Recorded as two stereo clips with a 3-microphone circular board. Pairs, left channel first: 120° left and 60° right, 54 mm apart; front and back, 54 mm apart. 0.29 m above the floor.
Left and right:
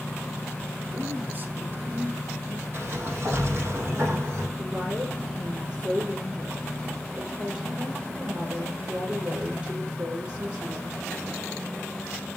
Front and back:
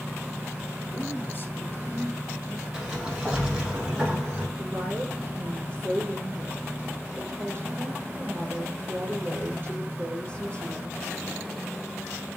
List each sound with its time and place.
0.9 s a man speaking: 25° right, 2 m
2.7 s a sliding door: 110° right, 4 m
4.6 s a woman speaking: 130° right, 6.5 m